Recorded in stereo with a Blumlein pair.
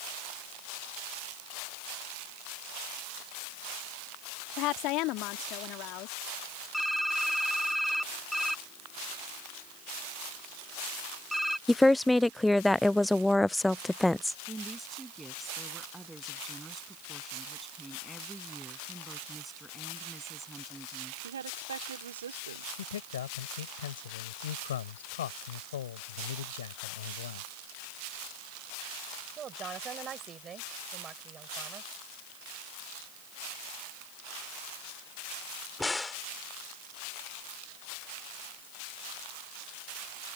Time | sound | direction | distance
4.6 | a woman speaking | 40° left | ?
6.7 | typing on a keyboard | straight ahead | ?
11.7 | a woman speaking | 5° left | ?
14.5 | a woman speaking | 10° right | ?
21.2 | a woman speaking | 65° right | ?
22.8 | a man speaking | 60° left | ?
29.4 | a woman speaking | 25° right | ?
35.8 | a crack | 10° left | ?